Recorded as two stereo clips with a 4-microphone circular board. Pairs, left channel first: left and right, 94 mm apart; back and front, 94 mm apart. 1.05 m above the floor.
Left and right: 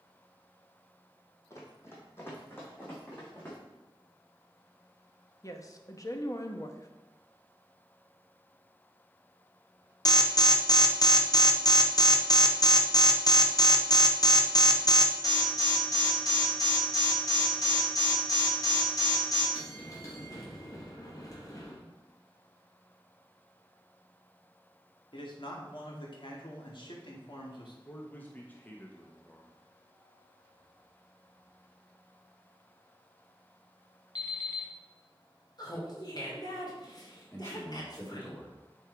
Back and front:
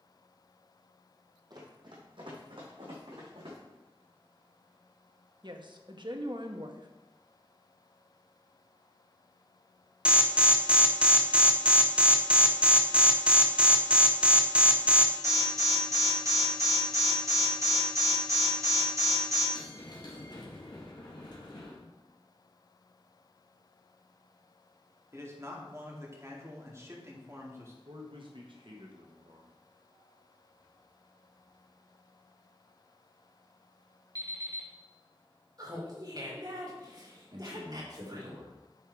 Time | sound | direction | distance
1.5 | running footsteps | 35° left | 2 m
5.4 | a woman speaking | 35° left | 1.0 m
10.1 | an alarm | 70° left | 0.9 m
15.2 | an alarm | 50° left | 2.5 m
19.6 | a bell | 140° left | 1.9 m
25.1 | a man speaking | 60° left | 2 m
27.9 | a man speaking | 20° left | 1.1 m
34.1 | an alarm clock | 50° left | 1.6 m
35.6 | laughter | 45° left | 2.5 m
37.3 | a man speaking | 25° left | 2.5 m